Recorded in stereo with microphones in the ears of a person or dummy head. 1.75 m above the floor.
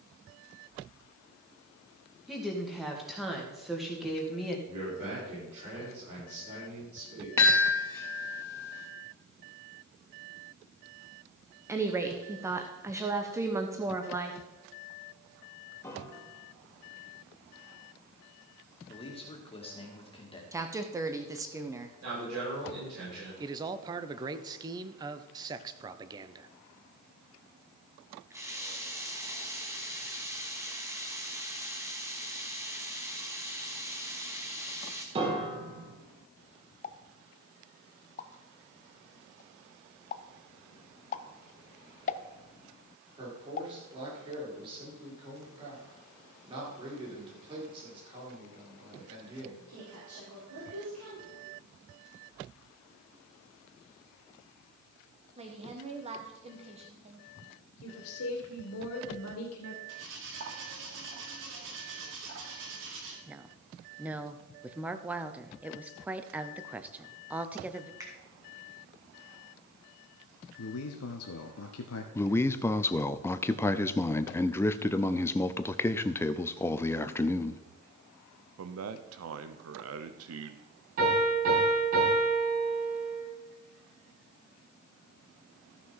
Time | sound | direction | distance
2.3 | a woman speaking | 5° right (ahead or behind) | 2 m
4.7 | a man speaking | 30° right (ahead or behind) | 6 m
7.4 | a chime | 20° left (ahead or behind) | 2 m
11.7 | a woman speaking | 20° right (ahead or behind) | 0.9 m
15.8 | a piano | 15° left (ahead or behind) | 1.9 m
18.9 | a man speaking | 25° left (ahead or behind) | 2 m
20.5 | a woman speaking | 20° right (ahead or behind) | 0.9 m
22.0 | a man speaking | 65° right (ahead or behind) | 6.5 m
23.4 | a man speaking | 20° right (ahead or behind) | 0.7 m
28.3 | a running tap | 15° right (ahead or behind) | 1.5 m
35.1 | a piano | 25° right (ahead or behind) | 2 m
36.8 | a pop | 40° left (ahead or behind) | 0.5 m
43.2 | a man speaking | 25° right (ahead or behind) | 5 m
49.7 | a woman speaking | 70° right (ahead or behind) | 4 m
55.4 | a woman speaking | 35° right (ahead or behind) | 1.3 m
57.8 | a woman speaking | 80° left | 2.5 m
59.9 | cutlery clinking | 60° right (ahead or behind) | 2.0 m
63.3 | a woman speaking | 5° right (ahead or behind) | 0.8 m
68.0 | a finger snap | 20° right (ahead or behind) | 2 m
70.6 | a man speaking | 80° left | 0.9 m
72.2 | a man speaking | 15° left (ahead or behind) | 0.6 m
78.6 | a man speaking | 75° right (ahead or behind) | 0.8 m
81.0 | a piano | 45° right (ahead or behind) | 6.5 m